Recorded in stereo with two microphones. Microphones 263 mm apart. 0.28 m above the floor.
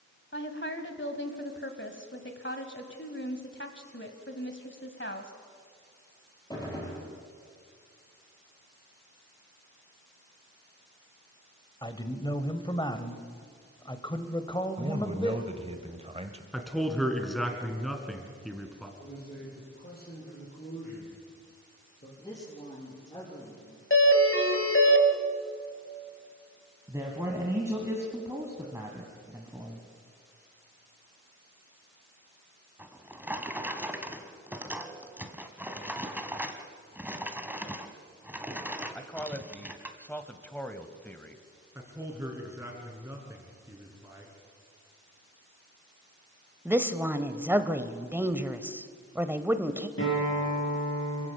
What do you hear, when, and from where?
0.3 s a woman speaking: 50° left (ahead or behind), 1.7 m
6.5 s a gunshot: 15° left (ahead or behind), 5 m
11.8 s a man speaking: 15° left (ahead or behind), 1.1 m
14.8 s a man speaking: 20° right (ahead or behind), 1.3 m
16.5 s a man speaking: centre (ahead or behind), 2.5 m
19.0 s a man speaking: 35° left (ahead or behind), 7 m
22.2 s a woman speaking: 15° left (ahead or behind), 7.5 m
23.9 s a doorbell: 50° left (ahead or behind), 1.9 m
26.9 s a man speaking: 10° right (ahead or behind), 2.0 m
32.8 s a drawer: 5° right (ahead or behind), 1.4 m
38.9 s a man speaking: 5° left (ahead or behind), 1.2 m
41.8 s a man speaking: 10° right (ahead or behind), 4 m
46.6 s a woman speaking: 10° right (ahead or behind), 0.9 m
50.0 s a guitar: 55° left (ahead or behind), 7 m